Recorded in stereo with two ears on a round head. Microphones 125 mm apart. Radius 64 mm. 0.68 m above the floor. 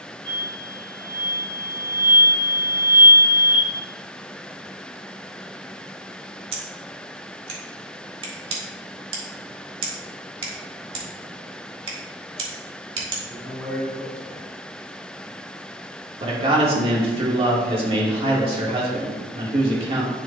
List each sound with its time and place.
0.2 s an explosion: 35° right (ahead or behind), 3.5 m
6.5 s scissors: 40° right (ahead or behind), 1.7 m
13.3 s a man speaking: 5° left (ahead or behind), 3 m
16.2 s a man speaking: 40° right (ahead or behind), 2 m